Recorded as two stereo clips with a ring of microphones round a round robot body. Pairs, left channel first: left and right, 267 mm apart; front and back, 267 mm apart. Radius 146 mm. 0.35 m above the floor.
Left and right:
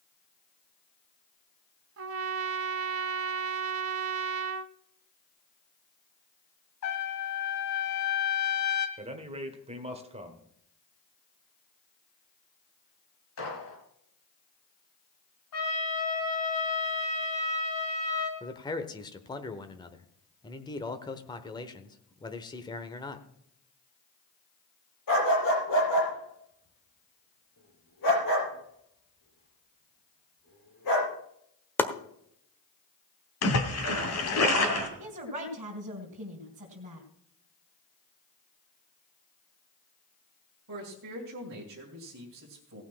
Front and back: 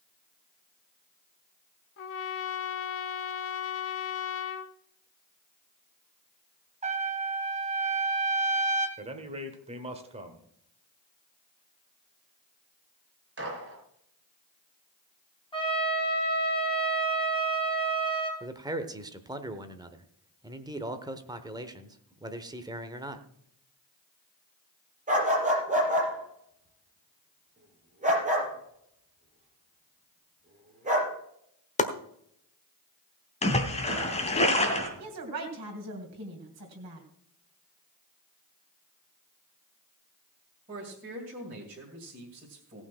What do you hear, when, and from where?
2.0 s a trumpet: 50° right, 0.7 m
6.8 s a trumpet: 115° left, 1.6 m
9.0 s a man speaking: 135° right, 1.5 m
13.4 s a gunshot: 135° left, 6 m
15.5 s a trumpet: 70° left, 4 m
18.4 s a man speaking: 135° left, 1.0 m
25.1 s a dog barking: 120° left, 4.5 m
31.8 s chopping: 15° left, 1.2 m
33.4 s a splash: 65° left, 2.5 m
35.0 s a woman speaking: 155° right, 3 m
40.7 s a man speaking: 125° right, 2.5 m